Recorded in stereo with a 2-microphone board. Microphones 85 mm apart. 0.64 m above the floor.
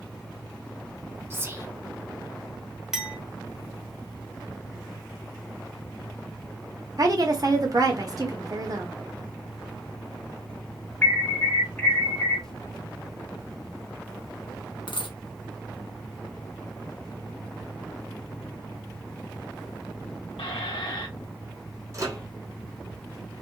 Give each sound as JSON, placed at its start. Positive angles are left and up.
{"t": 1.3, "sound": "whispering", "side_deg": -25, "distance_m": 0.5}
{"t": 2.9, "sound": "a clink", "side_deg": -5, "distance_m": 0.6}
{"t": 7.0, "sound": "a woman speaking", "side_deg": -45, "distance_m": 0.8}
{"t": 11.0, "sound": "an alarm", "side_deg": 15, "distance_m": 1.4}
{"t": 14.9, "sound": "a dropped coin", "side_deg": 75, "distance_m": 0.6}
{"t": 20.4, "sound": "a squeak", "side_deg": 80, "distance_m": 1.2}
{"t": 21.9, "sound": "a microwave", "side_deg": -35, "distance_m": 0.9}